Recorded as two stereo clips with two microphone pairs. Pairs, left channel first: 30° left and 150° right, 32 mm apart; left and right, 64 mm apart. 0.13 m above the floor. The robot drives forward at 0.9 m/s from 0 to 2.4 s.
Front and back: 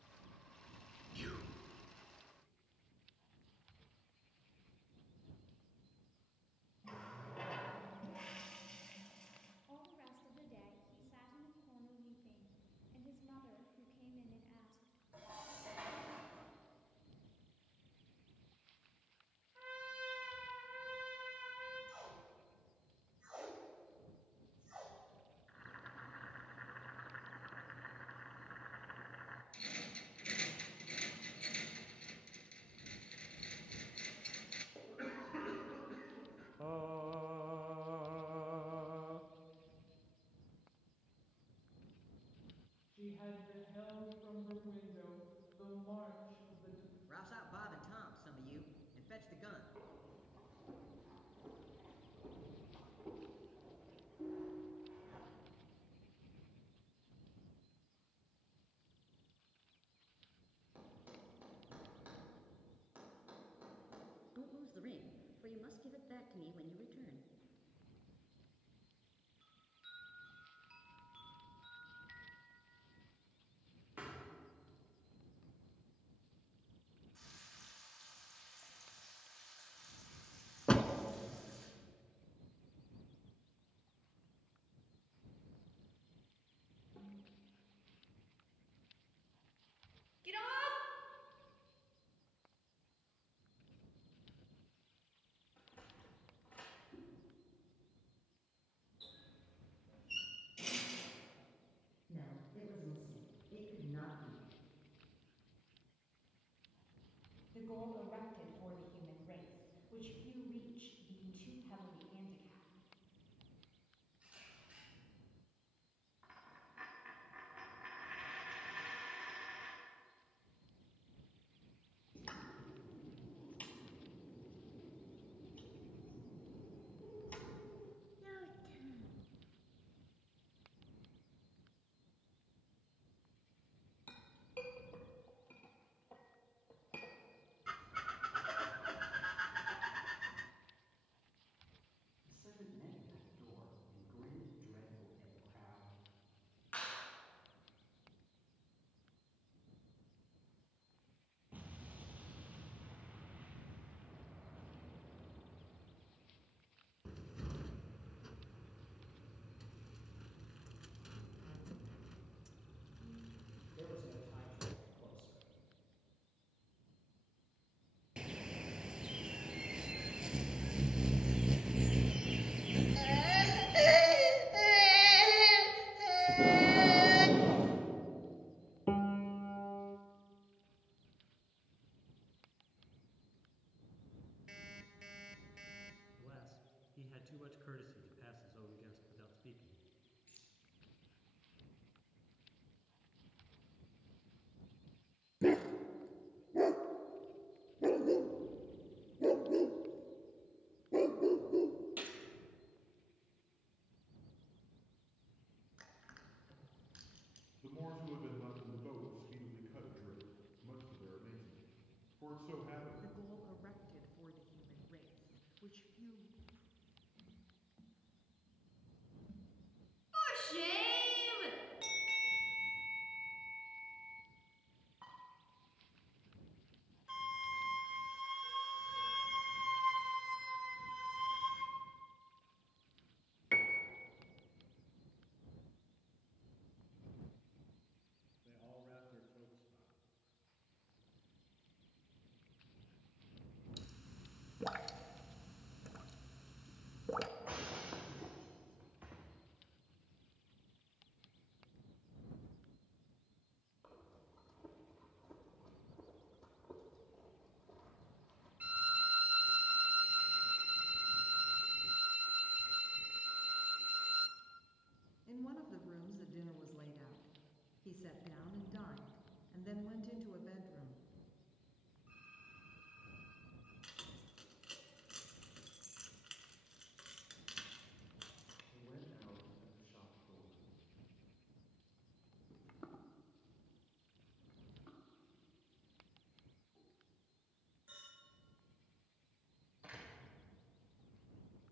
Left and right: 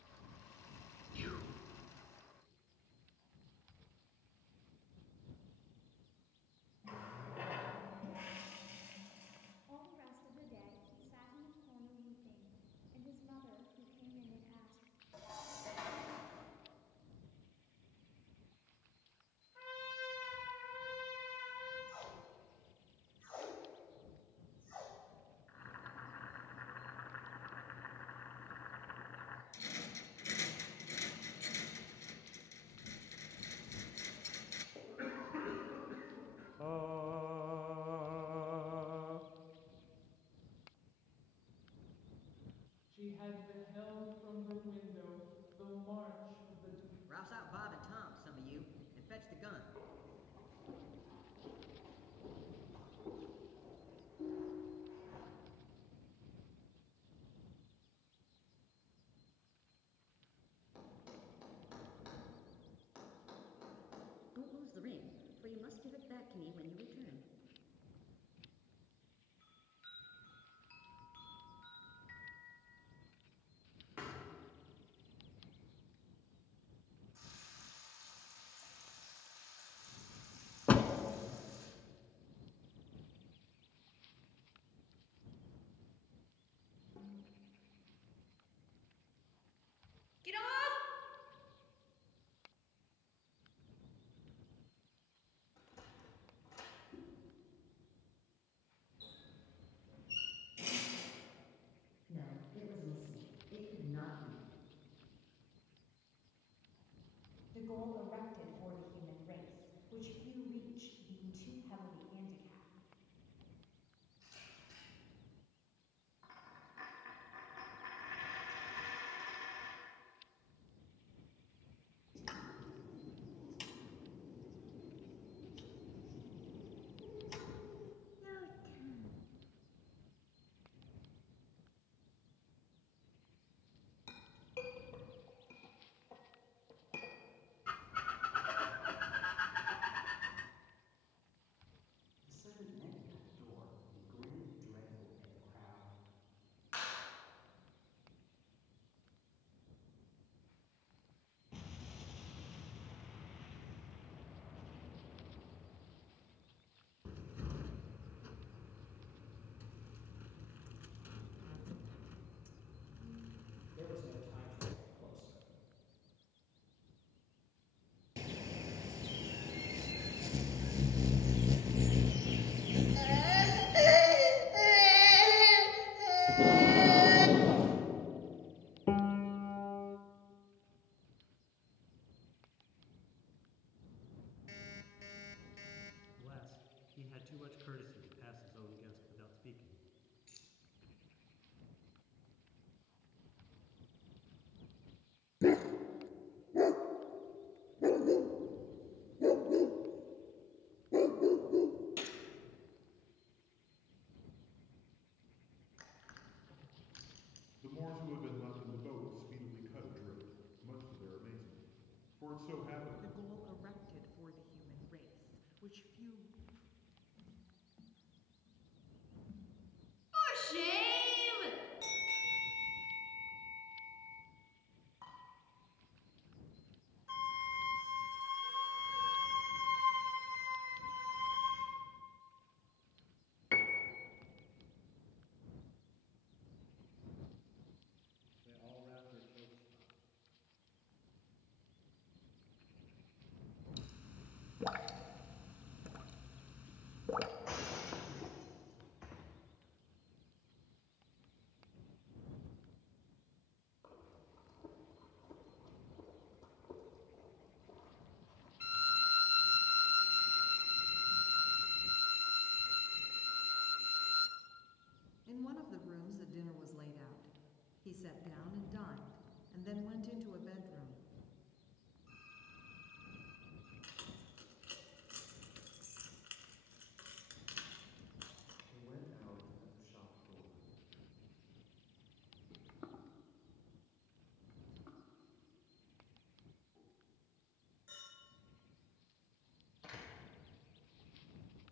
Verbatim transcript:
You. All the rest of the day he sat in the corner weeping, and his mother, who came in and asked, She had beheld from her window the march of the... Rouse out Bob and Tom, some of you, and fetch the gun. Don't lose the ring, for you must give it back to me when you return. Get off! No, it was a mistake. It could not be. The goal erected for the human race, which few reach, being too heavily handicapped. The servant met him at the door and grinned dreadful at the crowd. There was no time to look closer. Alas, he had too much courtesy to pass his own guest without speaking. The Moors who had been left in the boat speedily cut adrift, much to their amazement. For it so happened... The goal erected for the human race, which few... For shame! They all wrap their cloaks about. In one of the rooms the dinner was laid out. He sat down and dined, and then went into a bedroom. He went out at the shop door.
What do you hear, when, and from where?
1.1 s whispering: 115° left, 1.1 m; by 1.6 s 140° left, 1.2 m
6.8 s a running tap: 30° right, 1.8 m
9.7 s a woman speaking: 55° right, 2.5 m
15.1 s dishes clattering: 170° right, 4 m
19.6 s a trumpet: 155° right, 8 m
21.9 s tape being pulled: 155° left, 4 m
25.5 s boiling: 95° left, 1.0 m
29.5 s a rattle: 75° left, 0.8 m
34.8 s a cough: 45° right, 1.8 m
36.6 s singing: 160° right, 1.3 m
42.9 s a woman speaking: straight ahead, 6 m
47.1 s a man speaking: 25° right, 1.6 m
49.8 s breathing: 120° right, 7 m
54.2 s a ringtone: 70° left, 1.8 m
60.8 s a thud: 160° right, 5.5 m
64.3 s a woman speaking: 130° right, 1.4 m
69.4 s a chime: 155° left, 3 m
74.0 s a thud: 145° right, 7 m
77.2 s frying: 50° right, 5.5 m
80.7 s a door slam: 50° left, 0.8 m
87.0 s a snare drum: 70° left, 3.5 m
90.2 s a shout: 175° right, 2.5 m
95.6 s a sliding door: 65° left, 3.5 m
96.9 s a whoosh: 50° left, 7 m
99.0 s a squeak: 60° right, 2.5 m
100.6 s a rattle: 45° right, 3 m
102.1 s a woman speaking: 45° left, 7.5 m
107.5 s a woman speaking: 70° left, 4 m
114.2 s a camera shutter: 105° right, 7 m
116.2 s a dropped coin: 100° right, 4 m
122.2 s a pop: straight ahead, 1.3 m
128.2 s a child speaking: 105° left, 0.8 m
134.1 s a clink: 45° left, 1.8 m
137.7 s a squeak: 145° left, 0.5 m
142.2 s a woman speaking: 115° right, 7.5 m
146.7 s a clap: 30° left, 7.5 m
151.5 s an explosion: 170° right, 1.9 m
157.1 s a cupboard door: 85° right, 0.6 m
163.8 s a man speaking: 5° right, 3.5 m
168.2 s a bird: 85° right, 0.6 m
173.0 s a baby crying: 75° right, 0.9 m
176.3 s tape being pulled: 165° left, 3 m
178.9 s a piano: 45° left, 0.8 m
184.5 s an alarm clock: 80° right, 1.3 m
186.2 s a man speaking: 155° left, 1.4 m
190.3 s keys jangling: 15° left, 2.0 m
195.4 s a dog barking: 105° left, 0.8 m
202.0 s a gunshot: 135° right, 1.5 m
205.8 s crushing: 130° right, 2 m
207.6 s a man speaking: 160° right, 3.5 m
213.0 s a woman speaking: straight ahead, 1.3 m
216.4 s footsteps: 150° right, 0.9 m; by 219.5 s 155° left, 3 m
220.1 s a shout: 30° left, 1.9 m
221.8 s a bell: 90° right, 3 m
225.0 s dishes clattering: 115° right, 6.5 m
227.1 s a flute: 95° right, 2.0 m
233.5 s a piano: 60° left, 1.0 m
238.4 s a man speaking: 85° right, 2 m
243.8 s a pop: 65° right, 0.6 m
247.4 s breaking glass: 170° right, 2 m
253.8 s breathing: 105° left, 2.5 m
258.6 s a violin: 135° right, 0.7 m
265.3 s a woman speaking: 15° left, 1.6 m
272.1 s typing on a keyboard: straight behind, 6.5 m
273.8 s keys jangling: 85° right, 1.1 m
278.7 s a man speaking: 45° left, 6 m
282.5 s footsteps: 40° right, 1.3 m; by 286.9 s 5° right, 6.5 m
287.9 s a clink: 145° right, 8.5 m
289.8 s a door slam: 170° right, 5 m